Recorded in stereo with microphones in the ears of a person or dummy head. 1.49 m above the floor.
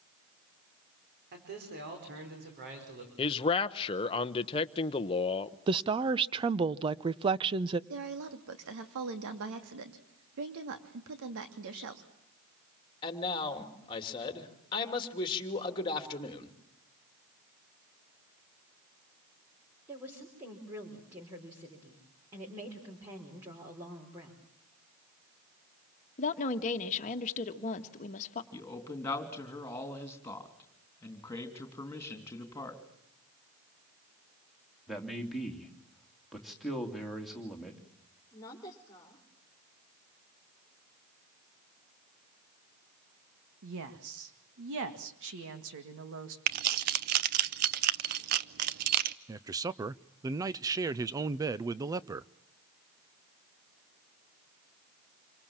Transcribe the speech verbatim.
His rapture on detecting the law. The stars trembled like reflections. In- there are a lot of books that have fallen down by accident. Bring them up and put them back in their shelves. And now, I said, I must wish you a good afternoon. There was something brilliant in her lucidity, and it made her companion draw a long breath. Without knowing Danish, I understood at once that we must follow. He opened out to her all his thought, and craved her permission to depart. That may be, but still there is a limit. Not this girl. Yes, yes, she answered in a low... After supper, the knight shared his own bed with the leper.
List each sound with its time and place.
1.3 s a man speaking: 50° right (ahead or behind), 5.5 m; by 3.1 s 55° right (ahead or behind), 6.5 m
3.2 s a man speaking: 30° left (ahead or behind), 1.0 m
5.7 s a woman speaking: 25° right (ahead or behind), 0.8 m
7.9 s a woman speaking: 70° right (ahead or behind), 2.5 m
13.0 s a man speaking: 25° left (ahead or behind), 3 m
19.9 s a woman speaking: 20° right (ahead or behind), 5 m
26.2 s a woman speaking: 40° left (ahead or behind), 1.6 m
28.5 s a man speaking: 15° left (ahead or behind), 3.5 m
34.9 s a man speaking: centre (ahead or behind), 3 m
38.3 s a woman speaking: 20° left (ahead or behind), 3 m
43.6 s a woman speaking: 65° right (ahead or behind), 2 m
46.5 s keys jangling: 45° right (ahead or behind), 0.6 m
49.3 s a man speaking: 20° right (ahead or behind), 0.6 m